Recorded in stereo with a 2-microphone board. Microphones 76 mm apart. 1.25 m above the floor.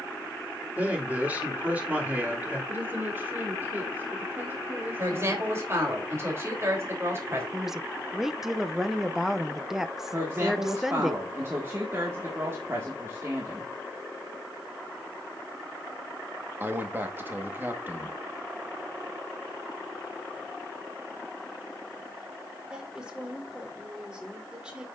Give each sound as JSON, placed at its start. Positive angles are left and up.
{"t": 0.8, "sound": "a man speaking", "side_deg": -20, "distance_m": 2.5}
{"t": 2.7, "sound": "a woman speaking", "side_deg": -25, "distance_m": 3.0}
{"t": 5.0, "sound": "a woman speaking", "side_deg": -30, "distance_m": 3.5}
{"t": 7.5, "sound": "a woman speaking", "side_deg": -5, "distance_m": 0.5}
{"t": 10.1, "sound": "a woman speaking", "side_deg": -30, "distance_m": 1.8}
{"t": 16.6, "sound": "a man speaking", "side_deg": -25, "distance_m": 1.4}
{"t": 22.7, "sound": "a woman speaking", "side_deg": -10, "distance_m": 3.5}